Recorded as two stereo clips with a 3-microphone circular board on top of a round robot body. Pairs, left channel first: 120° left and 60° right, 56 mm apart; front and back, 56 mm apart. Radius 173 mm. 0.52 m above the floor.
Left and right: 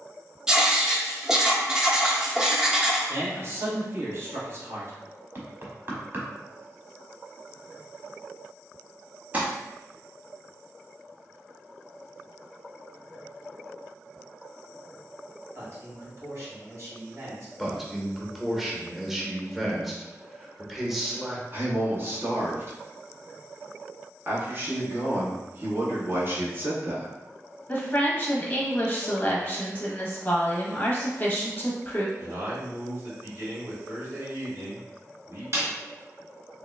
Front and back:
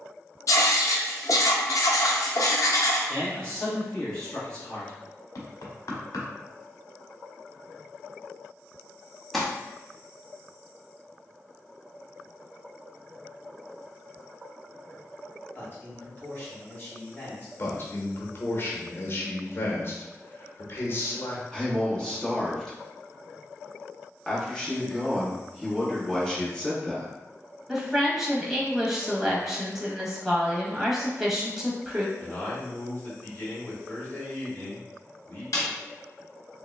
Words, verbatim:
Then a sudden fear struck his heart. But in proportion as she advanced, but in proportion as she advanced, her pace slacked. I am almost starved. After she had gone, he wondered why she had said that. The French and English selections in this volume are sufficient to prove. And I move that beginning with Thursday evening, we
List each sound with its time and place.
0.5 s writing: 20° left, 0.6 m
3.1 s a man speaking: 75° right, 1.5 m
5.3 s knocking: 5° right, 1.0 m
9.3 s crumpling: 80° right, 1.2 m
15.6 s a man speaking: 50° right, 2.0 m
17.6 s a man speaking: 25° left, 1.0 m
21.5 s a man speaking: 75° right, 1.5 m
27.7 s a woman speaking: 100° left, 1.1 m
32.2 s a man speaking: 55° right, 2.0 m
35.5 s a snare drum: 25° right, 1.1 m